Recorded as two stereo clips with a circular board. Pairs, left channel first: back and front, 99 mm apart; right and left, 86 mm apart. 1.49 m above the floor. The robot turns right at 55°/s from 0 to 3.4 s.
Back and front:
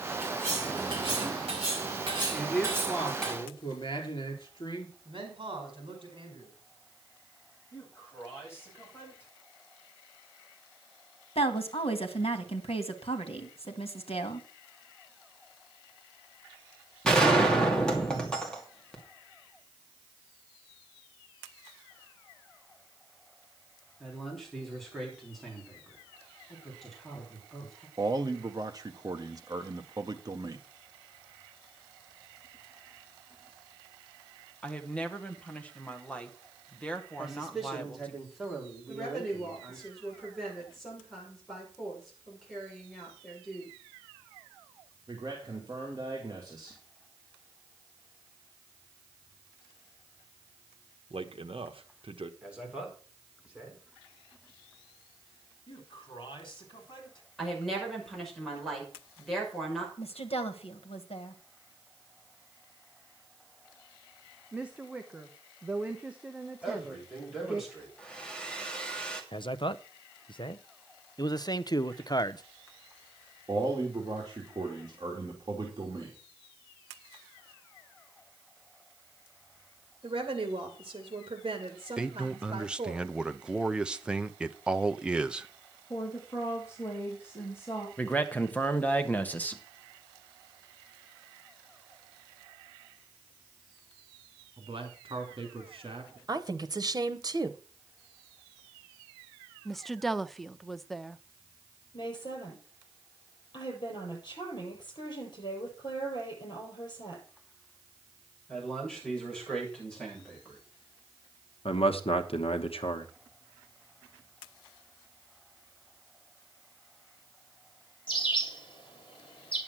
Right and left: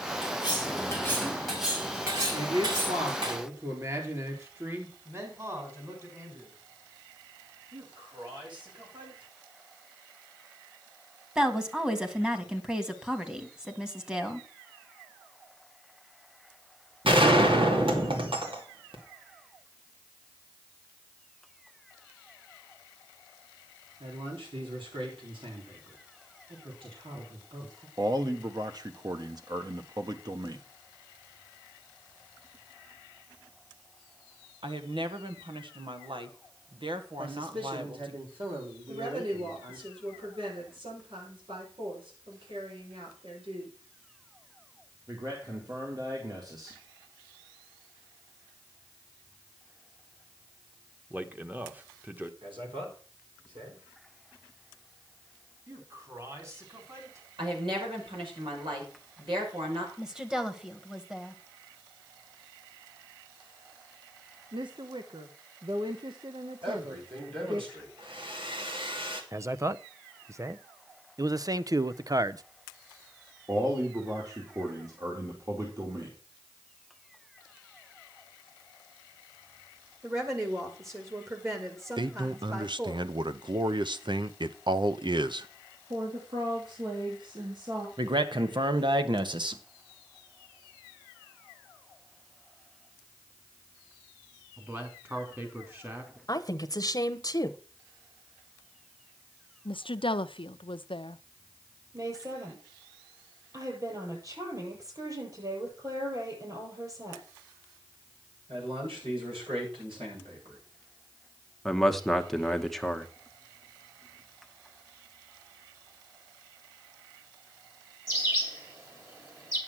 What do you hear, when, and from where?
0.2 s cutlery clinking: 70° right, 5 m; by 3.3 s 100° left, 5 m
2.3 s a man speaking: 85° left, 4 m; by 4.9 s 145° left, 4 m
5.0 s a man speaking: 40° left, 5 m
7.7 s a man speaking: 115° left, 8.5 m
11.3 s a woman speaking: 170° left, 1.8 m
17.1 s a gunshot: 100° left, 2.5 m
24.0 s a man speaking: 95° left, 3.5 m
26.5 s a woman speaking: 95° left, 3.5 m
28.0 s a man speaking: 50° left, 1.2 m
34.6 s a woman speaking: 105° left, 1.5 m
37.2 s a man speaking: 90° left, 4 m
38.9 s a woman speaking: 95° left, 6 m
45.1 s a man speaking: 50° left, 3 m
51.1 s a man speaking: 20° left, 1.2 m
52.4 s a man speaking: 80° left, 4 m
55.7 s a man speaking: 140° left, 4.5 m
57.4 s a woman speaking: 95° left, 5.5 m
60.0 s a woman speaking: 170° left, 1.6 m
64.5 s a woman speaking: 75° left, 0.9 m
66.6 s a man speaking: 85° left, 7.5 m
68.0 s a hair dryer: 100° left, 2 m
69.3 s a man speaking: 145° left, 0.5 m
71.2 s a man speaking: 135° left, 0.5 m
73.5 s a man speaking: 45° left, 2.5 m
80.0 s a woman speaking: 35° left, 2 m
82.0 s a man speaking: 80° left, 0.7 m
85.9 s a woman speaking: 115° left, 3 m
88.0 s a man speaking: 110° left, 1.2 m
94.6 s a man speaking: 30° left, 3 m
96.3 s a woman speaking: 45° right, 0.8 m
99.7 s a woman speaking: 90° right, 0.6 m
101.9 s a woman speaking: 140° left, 8 m
108.5 s a man speaking: 100° left, 8.5 m
111.7 s a man speaking: straight behind, 1.0 m
118.1 s a bird: 145° left, 3 m